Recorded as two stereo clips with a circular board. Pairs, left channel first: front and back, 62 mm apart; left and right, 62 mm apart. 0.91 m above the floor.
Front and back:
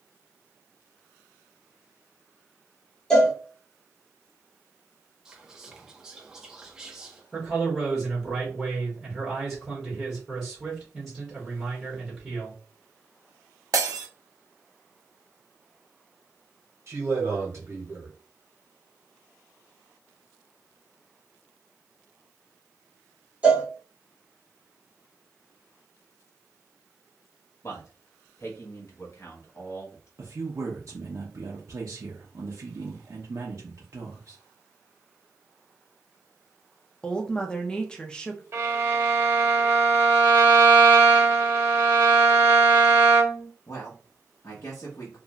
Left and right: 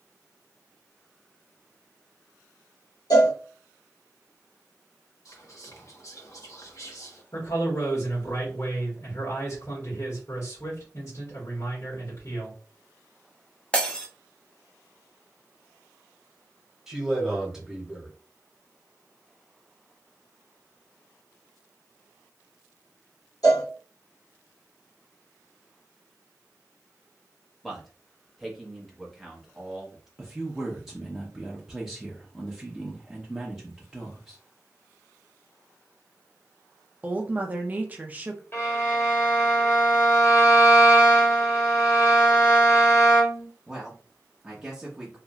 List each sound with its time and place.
3.1 s a cowbell: 80° left, 1.1 m
5.2 s whispering: 100° left, 1.0 m
7.3 s a man speaking: 95° left, 1.4 m
13.7 s breaking glass: 165° left, 0.7 m
16.9 s a man speaking: 170° right, 1.3 m
23.4 s a cowbell: 105° left, 1.7 m
27.6 s a man speaking: 5° right, 0.7 m
30.2 s a man speaking: 170° right, 0.6 m
37.0 s a woman speaking: 65° right, 0.5 m
38.5 s a violin: 135° left, 1.1 m
43.7 s a man speaking: 15° right, 0.7 m